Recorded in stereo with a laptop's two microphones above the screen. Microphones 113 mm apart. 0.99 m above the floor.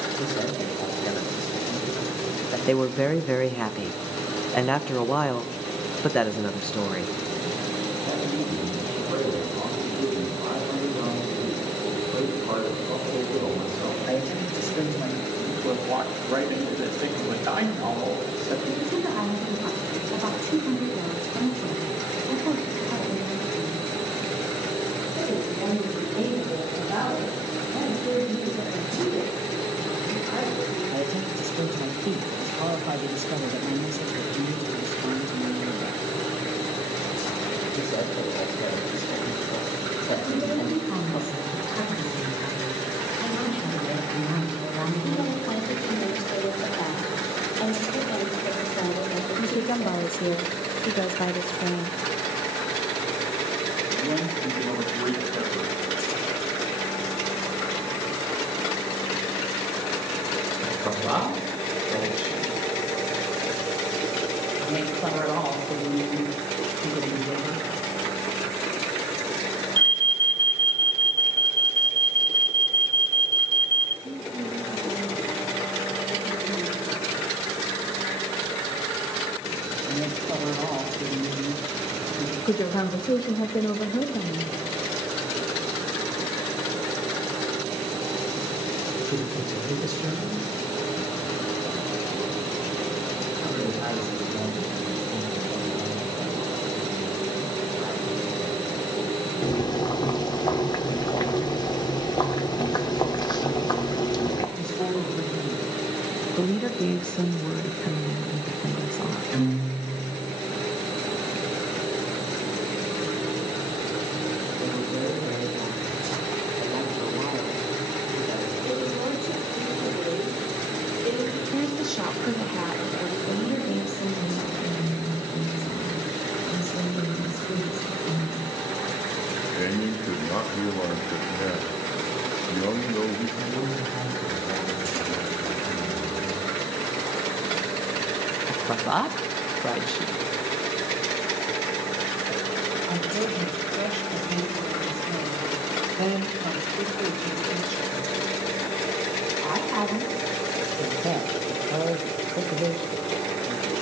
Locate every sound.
0.2 s a man speaking: 35° left (ahead or behind), 2.5 m
2.7 s a man speaking: 10° left (ahead or behind), 0.5 m
8.0 s a man speaking: 50° right (ahead or behind), 5.5 m
14.1 s a man speaking: 25° left (ahead or behind), 3 m
15.4 s a man speaking: 35° right (ahead or behind), 1.7 m
18.7 s a woman speaking: 25° right (ahead or behind), 2.0 m
25.2 s a woman speaking: 15° right (ahead or behind), 6 m
30.9 s a man speaking: 65° right (ahead or behind), 0.9 m
37.8 s a man speaking: 70° left (ahead or behind), 2.5 m
40.2 s a woman speaking: 10° right (ahead or behind), 4.5 m
45.0 s a woman speaking: 50° left (ahead or behind), 2.5 m
49.4 s a woman speaking: 50° left (ahead or behind), 0.5 m
53.9 s a man speaking: 60° right (ahead or behind), 1.6 m
60.6 s a man speaking: 15° right (ahead or behind), 4 m
64.6 s a woman speaking: 10° right (ahead or behind), 4.5 m
69.8 s an alarm: 45° right (ahead or behind), 0.5 m
74.0 s a woman speaking: 40° right (ahead or behind), 1.7 m
79.9 s a woman speaking: 20° right (ahead or behind), 1.5 m
82.5 s a woman speaking: 40° left (ahead or behind), 1.2 m
89.1 s a man speaking: 40° right (ahead or behind), 3 m
93.4 s a man speaking: 25° right (ahead or behind), 5.5 m
99.4 s boiling: 40° left (ahead or behind), 0.7 m
104.6 s a man speaking: 10° left (ahead or behind), 2.5 m
106.4 s a woman speaking: 10° left (ahead or behind), 0.5 m
109.3 s a guitar: centre (ahead or behind), 5.5 m
114.6 s a man speaking: 65° right (ahead or behind), 2.5 m
118.6 s a woman speaking: 70° right (ahead or behind), 2.5 m
121.5 s a woman speaking: 5° right (ahead or behind), 1.7 m
123.3 s a woman speaking: 80° left, 5.5 m
129.6 s a man speaking: 30° left (ahead or behind), 1.4 m
133.4 s a man speaking: 20° right (ahead or behind), 8 m
138.5 s a man speaking: 5° left (ahead or behind), 0.7 m
142.9 s a woman speaking: 80° right, 1.7 m
149.4 s a woman speaking: 10° right (ahead or behind), 1.0 m
150.8 s a man speaking: 45° right (ahead or behind), 0.8 m